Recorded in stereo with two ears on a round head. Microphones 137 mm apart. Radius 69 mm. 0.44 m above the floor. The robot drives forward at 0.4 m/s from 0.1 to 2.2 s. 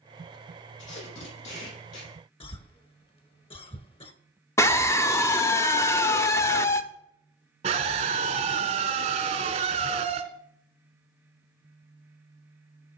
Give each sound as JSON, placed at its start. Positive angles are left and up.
{"t": 0.8, "sound": "tape being pulled", "side_deg": 85, "distance_m": 4.5}
{"t": 2.4, "sound": "a cough", "side_deg": 35, "distance_m": 1.5}
{"t": 4.6, "sound": "a scream", "side_deg": 20, "distance_m": 0.9}
{"t": 7.6, "sound": "a scream", "side_deg": -40, "distance_m": 1.3}